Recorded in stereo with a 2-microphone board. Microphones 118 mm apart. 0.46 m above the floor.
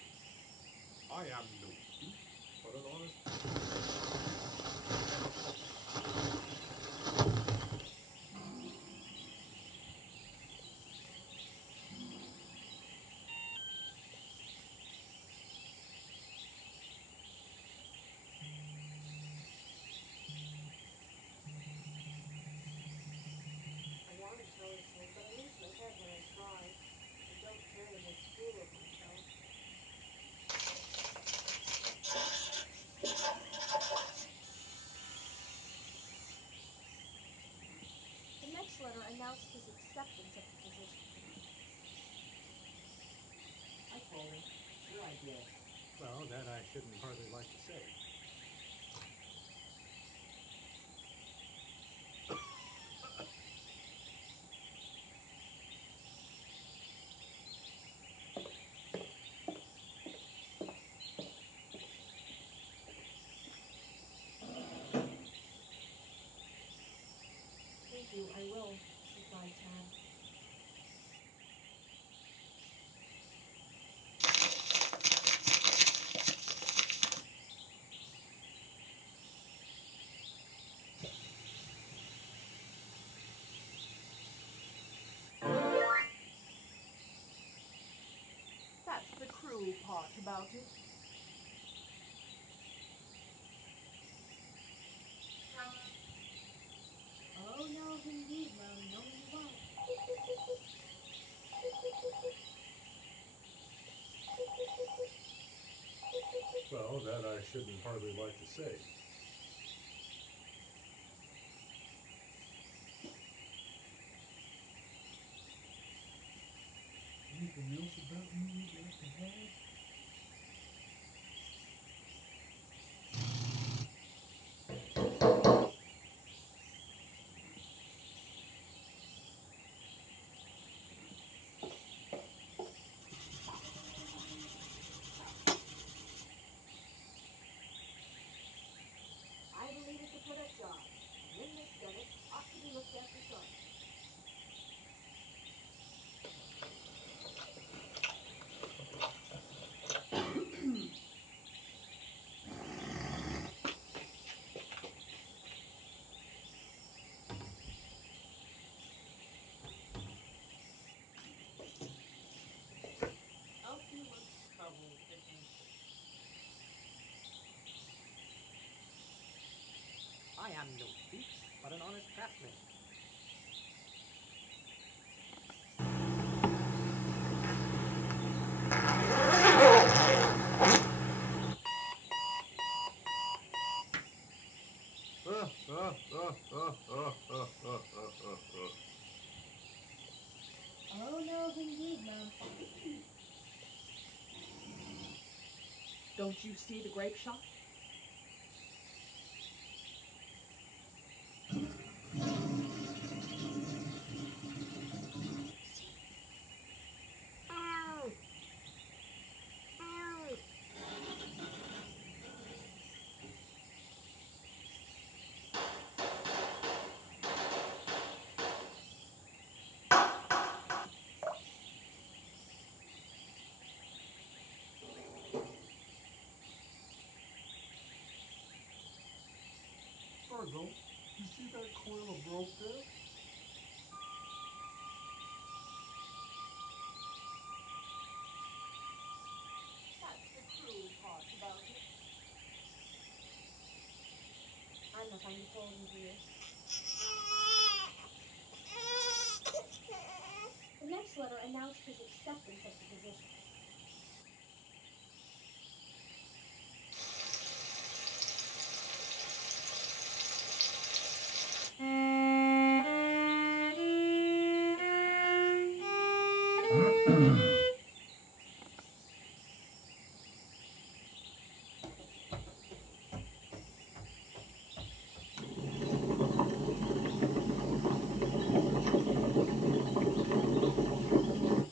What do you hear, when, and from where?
1.1 s a man speaking: 5° right (ahead or behind), 1.1 m; by 3.2 s 45° right (ahead or behind), 2 m
3.3 s crumpling: 35° right (ahead or behind), 0.5 m
8.2 s dripping: 60° right (ahead or behind), 3 m
13.3 s an alarm: 60° right (ahead or behind), 3.5 m
18.2 s a phone buzzing: 75° right (ahead or behind), 0.9 m
24.1 s a woman speaking: 50° right (ahead or behind), 1.7 m
30.5 s crumpling: 50° right (ahead or behind), 2.0 m
32.0 s writing: 70° right (ahead or behind), 3 m
34.4 s sawing: 70° right (ahead or behind), 2 m
38.4 s a woman speaking: 35° left (ahead or behind), 0.9 m
43.9 s a man speaking: 60° right (ahead or behind), 2.5 m
46.0 s a man speaking: 10° right (ahead or behind), 0.8 m
48.9 s a crack: 40° left (ahead or behind), 1.8 m
52.3 s a cough: 30° right (ahead or behind), 1.0 m
58.4 s footsteps: 15° left (ahead or behind), 1.2 m; by 64.1 s 80° right, 3 m
64.4 s a drawer: 70° left (ahead or behind), 1.0 m
67.9 s a woman speaking: 60° right (ahead or behind), 2 m
74.2 s crumpling: 65° right (ahead or behind), 0.8 m
81.0 s a running tap: 70° right (ahead or behind), 2.5 m
85.4 s a piano: 35° right (ahead or behind), 1.4 m
88.9 s a woman speaking: 20° left (ahead or behind), 0.8 m
95.5 s a trumpet: 10° right (ahead or behind), 1.6 m
97.3 s a woman speaking: 60° right (ahead or behind), 2.5 m
99.8 s a phone ringing: 75° right (ahead or behind), 2 m
106.7 s a man speaking: 30° right (ahead or behind), 1.7 m
113.0 s a snare drum: 55° right (ahead or behind), 3 m
117.3 s a man speaking: 35° right (ahead or behind), 1.0 m
123.1 s a drill: 60° right (ahead or behind), 2 m
124.7 s hammering: 35° left (ahead or behind), 0.8 m
131.6 s footsteps: 75° right (ahead or behind), 2.5 m; by 132.8 s 80° right, 2 m
133.0 s cutlery clinking: 60° right (ahead or behind), 3 m
135.5 s breaking glass: 65° right (ahead or behind), 3.5 m
139.5 s a woman speaking: 65° right (ahead or behind), 3 m
146.2 s chewing: 60° left (ahead or behind), 1.0 m
150.1 s a cough: centre (ahead or behind), 1.0 m
153.6 s running footsteps: 60° right (ahead or behind), 1.4 m; by 155.6 s 80° right, 2.5 m
157.3 s a cupboard door: 5° right (ahead or behind), 0.8 m
161.2 s footsteps: 55° left (ahead or behind), 1.1 m; by 163.1 s 20° left (ahead or behind), 0.9 m
163.6 s a woman speaking: 60° right (ahead or behind), 3.5 m
170.4 s a man speaking: 20° right (ahead or behind), 0.8 m
175.8 s a zipper: 15° left (ahead or behind), 0.5 m
181.7 s an alarm clock: centre (ahead or behind), 0.5 m
183.9 s hammering: 45° right (ahead or behind), 1.2 m
185.2 s laughter: 25° left (ahead or behind), 0.8 m
190.9 s a woman speaking: 65° right (ahead or behind), 3 m
192.4 s a cough: 65° right (ahead or behind), 3 m
196.2 s a woman speaking: 15° left (ahead or behind), 0.9 m
201.5 s a toilet flushing: 35° right (ahead or behind), 1.6 m
205.6 s whispering: 70° right (ahead or behind), 3 m
207.4 s a cat meowing: 5° right (ahead or behind), 0.5 m
210.7 s a sliding door: 65° right (ahead or behind), 1.8 m
215.5 s a gunshot: 50° right (ahead or behind), 1.2 m
219.9 s a clap: 20° left (ahead or behind), 0.9 m
221.2 s dripping: 25° right (ahead or behind), 0.8 m
224.8 s a drawer: 70° right (ahead or behind), 3 m
230.3 s a man speaking: 35° right (ahead or behind), 1.5 m
233.9 s a flute: 10° right (ahead or behind), 0.7 m
240.0 s a woman speaking: 50° right (ahead or behind), 2 m
244.9 s a woman speaking: 50° right (ahead or behind), 1.8 m
246.4 s a baby crying: 75° left (ahead or behind), 0.6 m
250.8 s a woman speaking: 55° right (ahead or behind), 2.5 m
256.9 s frying: 80° right, 1.6 m
261.8 s a violin: 50° left (ahead or behind), 0.8 m
266.7 s throat clearing: 60° right (ahead or behind), 0.9 m
271.8 s running footsteps: 30° right (ahead or behind), 0.7 m; by 275.3 s 80° right, 3.5 m
275.4 s boiling: 75° right (ahead or behind), 1.5 m